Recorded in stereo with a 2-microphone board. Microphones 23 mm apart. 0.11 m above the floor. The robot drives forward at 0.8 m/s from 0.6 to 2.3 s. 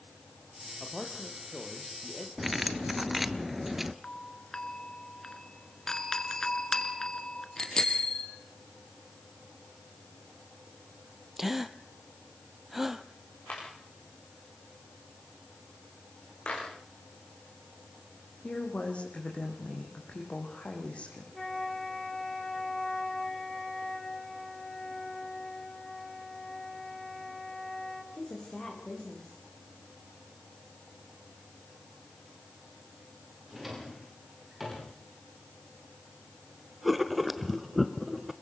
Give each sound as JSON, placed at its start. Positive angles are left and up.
{"t": 0.8, "sound": "a man speaking", "side_deg": 0, "distance_m": 3.5}
{"t": 2.4, "sound": "cutlery clinking", "side_deg": -10, "distance_m": 1.0}
{"t": 4.0, "sound": "a doorbell", "side_deg": 25, "distance_m": 1.9}
{"t": 7.6, "sound": "a bicycle bell", "side_deg": 30, "distance_m": 2.5}
{"t": 11.4, "sound": "a gasp", "side_deg": -15, "distance_m": 0.8}
{"t": 13.5, "sound": "a clap", "side_deg": 65, "distance_m": 8.0}
{"t": 18.4, "sound": "a woman speaking", "side_deg": 65, "distance_m": 6.0}
{"t": 21.3, "sound": "a flute", "side_deg": 25, "distance_m": 5.5}
{"t": 28.1, "sound": "a woman speaking", "side_deg": 30, "distance_m": 10.0}
{"t": 33.5, "sound": "a drawer", "side_deg": -5, "distance_m": 9.5}
{"t": 36.9, "sound": "writing", "side_deg": -5, "distance_m": 0.8}